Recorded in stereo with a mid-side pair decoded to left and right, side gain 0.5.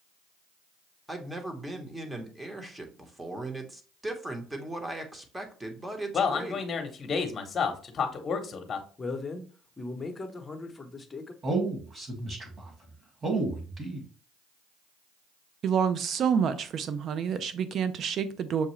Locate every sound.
1.1 s a man speaking: 10° right, 1.2 m
6.1 s a man speaking: 40° left, 1.0 m
9.0 s a man speaking: 25° left, 1.0 m
11.4 s a man speaking: 30° right, 1.9 m
15.6 s a woman speaking: 55° right, 0.6 m